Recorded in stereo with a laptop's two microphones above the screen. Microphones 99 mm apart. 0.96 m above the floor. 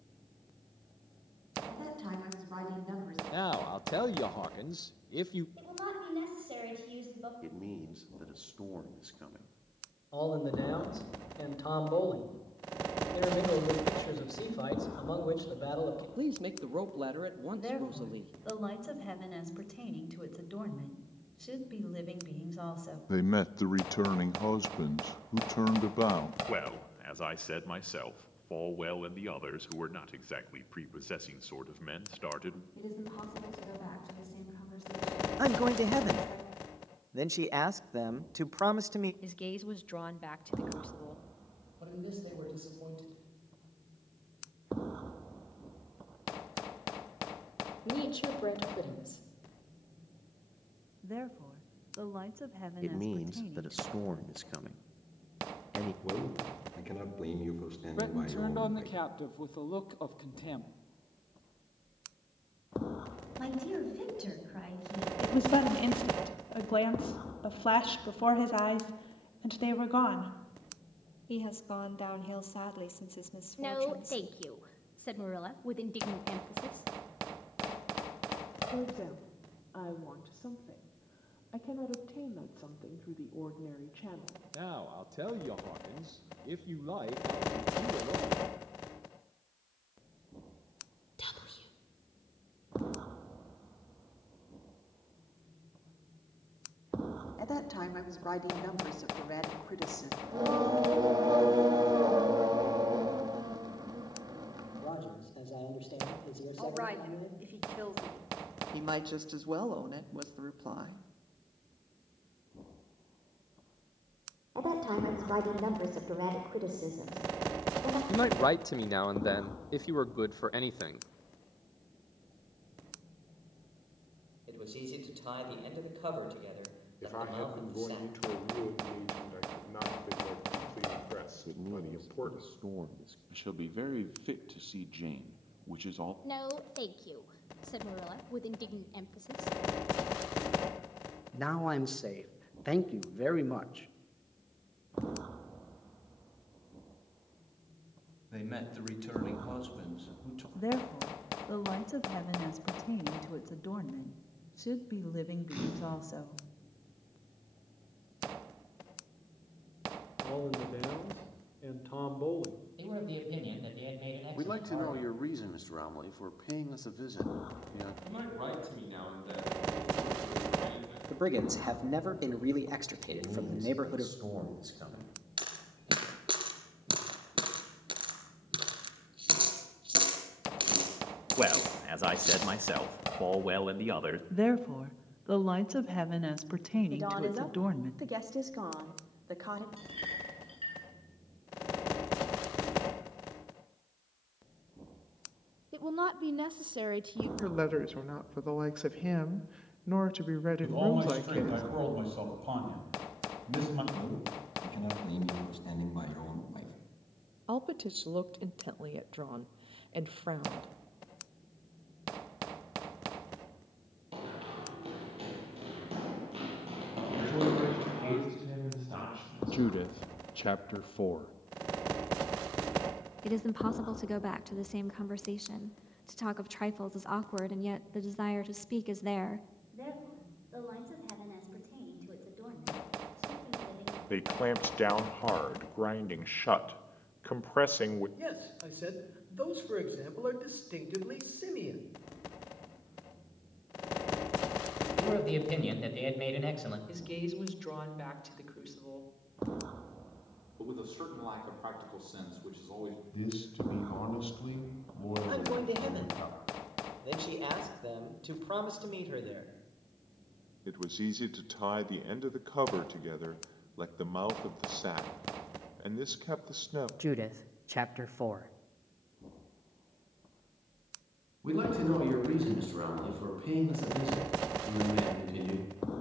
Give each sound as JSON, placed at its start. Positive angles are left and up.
{"t": 1.7, "sound": "a woman speaking", "side_deg": -50, "distance_m": 8.0}
{"t": 3.3, "sound": "a man speaking", "side_deg": 45, "distance_m": 0.6}
{"t": 5.6, "sound": "a woman speaking", "side_deg": -65, "distance_m": 5.0}
{"t": 7.4, "sound": "a man speaking", "side_deg": -10, "distance_m": 2.0}
{"t": 10.1, "sound": "a man speaking", "side_deg": 40, "distance_m": 3.0}
{"t": 16.2, "sound": "a woman speaking", "side_deg": -60, "distance_m": 1.6}
{"t": 17.6, "sound": "a woman speaking", "side_deg": 5, "distance_m": 4.5}
{"t": 23.1, "sound": "a man speaking", "side_deg": 40, "distance_m": 0.5}
{"t": 26.5, "sound": "a man speaking", "side_deg": 10, "distance_m": 0.9}
{"t": 32.8, "sound": "a woman speaking", "side_deg": 40, "distance_m": 7.0}
{"t": 35.4, "sound": "a man speaking", "side_deg": -35, "distance_m": 0.6}
{"t": 39.2, "sound": "a woman speaking", "side_deg": 15, "distance_m": 1.1}
{"t": 41.8, "sound": "a man speaking", "side_deg": -70, "distance_m": 6.0}
{"t": 47.9, "sound": "a woman speaking", "side_deg": 50, "distance_m": 3.5}
{"t": 51.0, "sound": "a woman speaking", "side_deg": -25, "distance_m": 0.8}
{"t": 52.8, "sound": "a man speaking", "side_deg": -5, "distance_m": 0.9}
{"t": 56.0, "sound": "a man speaking", "side_deg": 5, "distance_m": 3.0}
{"t": 58.0, "sound": "a man speaking", "side_deg": 55, "distance_m": 1.3}
{"t": 63.4, "sound": "a woman speaking", "side_deg": -5, "distance_m": 8.0}
{"t": 65.2, "sound": "a woman speaking", "side_deg": 65, "distance_m": 2.0}
{"t": 71.3, "sound": "a woman speaking", "side_deg": 75, "distance_m": 1.5}
{"t": 73.6, "sound": "a woman speaking", "side_deg": 15, "distance_m": 0.8}
{"t": 78.7, "sound": "a woman speaking", "side_deg": 20, "distance_m": 1.3}
{"t": 84.5, "sound": "a man speaking", "side_deg": -40, "distance_m": 1.0}
{"t": 91.2, "sound": "whispering", "side_deg": 80, "distance_m": 3.0}
{"t": 97.4, "sound": "a woman speaking", "side_deg": 35, "distance_m": 2.5}
{"t": 100.2, "sound": "singing", "side_deg": -40, "distance_m": 2.0}
{"t": 104.8, "sound": "a man speaking", "side_deg": 80, "distance_m": 3.0}
{"t": 106.6, "sound": "a woman speaking", "side_deg": -20, "distance_m": 3.0}
{"t": 108.7, "sound": "a woman speaking", "side_deg": -50, "distance_m": 1.3}
{"t": 114.5, "sound": "a woman speaking", "side_deg": -50, "distance_m": 3.0}
{"t": 118.1, "sound": "a man speaking", "side_deg": 40, "distance_m": 0.5}
{"t": 124.5, "sound": "a man speaking", "side_deg": -80, "distance_m": 4.5}
{"t": 127.0, "sound": "a man speaking", "side_deg": 30, "distance_m": 2.5}
{"t": 131.4, "sound": "a man speaking", "side_deg": -65, "distance_m": 0.7}
{"t": 133.3, "sound": "a man speaking", "side_deg": -75, "distance_m": 1.0}
{"t": 136.2, "sound": "a woman speaking", "side_deg": 40, "distance_m": 1.2}
{"t": 141.3, "sound": "a man speaking", "side_deg": 5, "distance_m": 1.1}
{"t": 148.3, "sound": "a man speaking", "side_deg": 0, "distance_m": 6.0}
{"t": 150.6, "sound": "a woman speaking", "side_deg": 30, "distance_m": 1.6}
{"t": 155.5, "sound": "a camera shutter", "side_deg": -10, "distance_m": 10.0}
{"t": 160.2, "sound": "a man speaking", "side_deg": 25, "distance_m": 2.5}
{"t": 162.8, "sound": "a man speaking", "side_deg": -55, "distance_m": 6.0}
{"t": 164.3, "sound": "a man speaking", "side_deg": 45, "distance_m": 1.9}
{"t": 168.0, "sound": "a man speaking", "side_deg": -75, "distance_m": 6.5}
{"t": 171.1, "sound": "a man speaking", "side_deg": -40, "distance_m": 1.9}
{"t": 173.1, "sound": "a man speaking", "side_deg": -45, "distance_m": 5.5}
{"t": 175.4, "sound": "a dropped coin", "side_deg": -60, "distance_m": 2.5}
{"t": 181.4, "sound": "a man speaking", "side_deg": -25, "distance_m": 1.4}
{"t": 184.3, "sound": "a woman speaking", "side_deg": -10, "distance_m": 1.0}
{"t": 186.9, "sound": "a woman speaking", "side_deg": -40, "distance_m": 1.6}
{"t": 189.8, "sound": "a clink", "side_deg": -85, "distance_m": 9.5}
{"t": 195.7, "sound": "a woman speaking", "side_deg": -55, "distance_m": 0.6}
{"t": 197.4, "sound": "a woman speaking", "side_deg": -10, "distance_m": 1.3}
{"t": 200.6, "sound": "a man speaking", "side_deg": -80, "distance_m": 4.5}
{"t": 203.9, "sound": "a man speaking", "side_deg": 55, "distance_m": 6.0}
{"t": 207.5, "sound": "a woman speaking", "side_deg": -70, "distance_m": 0.8}
{"t": 214.1, "sound": "running footsteps", "side_deg": -75, "distance_m": 7.0}
{"t": 217.2, "sound": "a woman speaking", "side_deg": -60, "distance_m": 6.5}
{"t": 219.5, "sound": "a man speaking", "side_deg": 65, "distance_m": 0.8}
{"t": 223.2, "sound": "a woman speaking", "side_deg": 5, "distance_m": 0.9}
{"t": 229.7, "sound": "a woman speaking", "side_deg": -30, "distance_m": 4.5}
{"t": 234.1, "sound": "a man speaking", "side_deg": 20, "distance_m": 1.2}
{"t": 238.2, "sound": "a man speaking", "side_deg": -20, "distance_m": 5.0}
{"t": 245.0, "sound": "a man speaking", "side_deg": 5, "distance_m": 6.0}
{"t": 246.9, "sound": "a woman speaking", "side_deg": 0, "distance_m": 4.0}
{"t": 250.6, "sound": "a man speaking", "side_deg": -60, "distance_m": 3.5}
{"t": 253.1, "sound": "a man speaking", "side_deg": 80, "distance_m": 4.0}
{"t": 255.3, "sound": "a man speaking", "side_deg": -60, "distance_m": 3.5}
{"t": 260.7, "sound": "a man speaking", "side_deg": -50, "distance_m": 1.2}
{"t": 267.0, "sound": "a man speaking", "side_deg": -30, "distance_m": 0.7}
{"t": 271.4, "sound": "a man speaking", "side_deg": -80, "distance_m": 8.5}